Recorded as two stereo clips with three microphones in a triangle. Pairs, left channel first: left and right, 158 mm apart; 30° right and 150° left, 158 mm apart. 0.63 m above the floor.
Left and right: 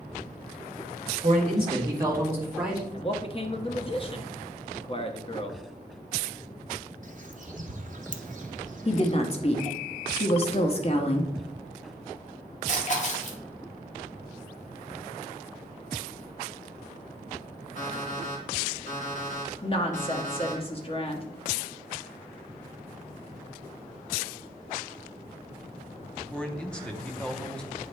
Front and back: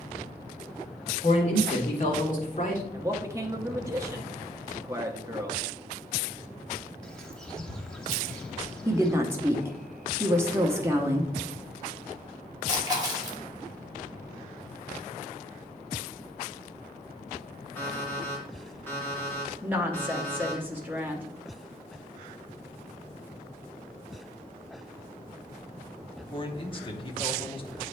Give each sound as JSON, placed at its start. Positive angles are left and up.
{"t": 1.2, "sound": "a man speaking", "azimuth_deg": -60, "distance_m": 1.7}
{"t": 2.9, "sound": "a man speaking", "azimuth_deg": 90, "distance_m": 0.8}
{"t": 7.0, "sound": "a bird", "azimuth_deg": -115, "distance_m": 0.7}
{"t": 8.8, "sound": "a woman speaking", "azimuth_deg": 85, "distance_m": 0.9}
{"t": 12.7, "sound": "a splash", "azimuth_deg": 95, "distance_m": 1.7}
{"t": 17.8, "sound": "an alarm clock", "azimuth_deg": 50, "distance_m": 3.0}
{"t": 19.6, "sound": "a woman speaking", "azimuth_deg": 80, "distance_m": 1.2}
{"t": 26.3, "sound": "a man speaking", "azimuth_deg": 5, "distance_m": 0.9}